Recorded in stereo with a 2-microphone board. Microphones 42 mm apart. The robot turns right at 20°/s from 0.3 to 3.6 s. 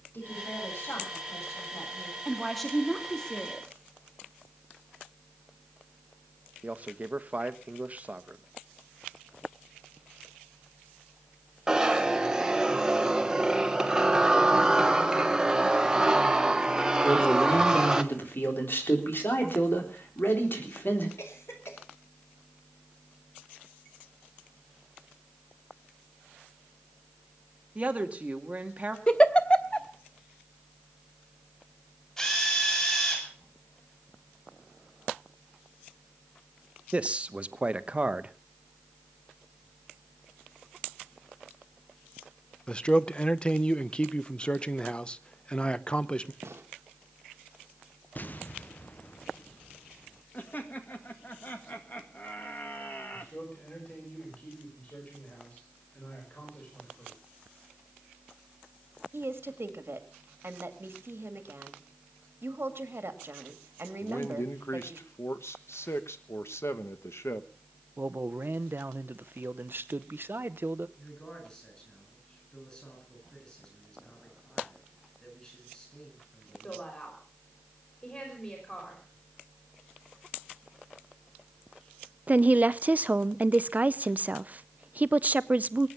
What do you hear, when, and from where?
0.1 s a woman speaking: 50° left, 7.5 m; by 2.1 s 85° left, 7.5 m
2.2 s a woman speaking: 5° right (ahead or behind), 2.5 m; by 3.7 s 20° left (ahead or behind), 2.5 m
6.6 s a man speaking: 35° right (ahead or behind), 1.0 m
11.7 s a zipper: 15° right (ahead or behind), 1.2 m
17.0 s a man speaking: 55° left (ahead or behind), 4 m
21.2 s a cough: 85° left, 5 m
27.8 s a woman speaking: 30° right (ahead or behind), 1.9 m
29.1 s a giggle: 25° left (ahead or behind), 1.0 m
32.2 s a drill: 15° left (ahead or behind), 6.5 m
36.9 s a man speaking: 30° right (ahead or behind), 0.9 m
42.7 s a man speaking: 20° left (ahead or behind), 0.7 m
46.4 s a gunshot: 80° right, 1.3 m
48.1 s an explosion: 40° left (ahead or behind), 0.7 m
50.3 s laughter: 45° left (ahead or behind), 2 m
53.1 s a man speaking: 30° left (ahead or behind), 5.5 m
59.1 s a woman speaking: 60° right (ahead or behind), 2 m
64.0 s a man speaking: 75° left (ahead or behind), 1.3 m
68.0 s a man speaking: 55° right (ahead or behind), 0.8 m
71.0 s a man speaking: 20° left (ahead or behind), 9.5 m
76.6 s a woman speaking: 25° left (ahead or behind), 5.5 m
82.3 s a woman speaking: 35° right (ahead or behind), 0.6 m